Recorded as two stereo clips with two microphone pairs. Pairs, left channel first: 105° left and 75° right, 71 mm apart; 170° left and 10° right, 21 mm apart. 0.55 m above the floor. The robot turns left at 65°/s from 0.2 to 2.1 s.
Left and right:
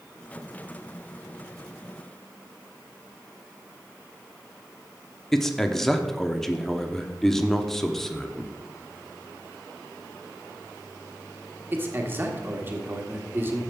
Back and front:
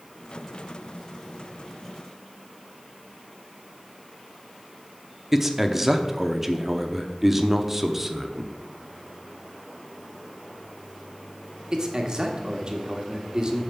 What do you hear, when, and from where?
5.3 s a man speaking: 30° left, 0.7 m
11.7 s a man speaking: 35° right, 1.3 m